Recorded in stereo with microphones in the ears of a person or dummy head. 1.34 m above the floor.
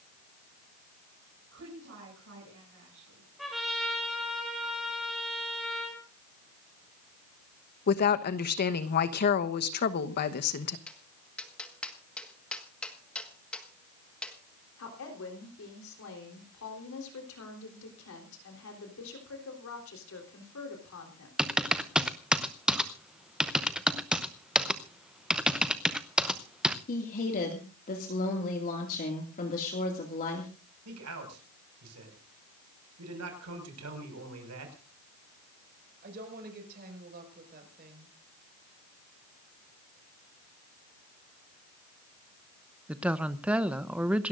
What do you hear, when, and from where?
1.5 s a woman speaking: 75° right (ahead or behind), 7.5 m
3.4 s a trumpet: 10° right (ahead or behind), 5.5 m
7.9 s a woman speaking: 45° left (ahead or behind), 1.0 m
10.9 s tapping: 10° left (ahead or behind), 1.5 m
14.8 s a woman speaking: 70° left (ahead or behind), 3.5 m
21.4 s typing on a keyboard: 10° right (ahead or behind), 0.7 m
26.9 s a woman speaking: 50° left (ahead or behind), 2 m
30.9 s a man speaking: 75° right (ahead or behind), 5.5 m
36.0 s a woman speaking: 40° right (ahead or behind), 5.5 m
42.9 s a woman speaking: 15° right (ahead or behind), 0.8 m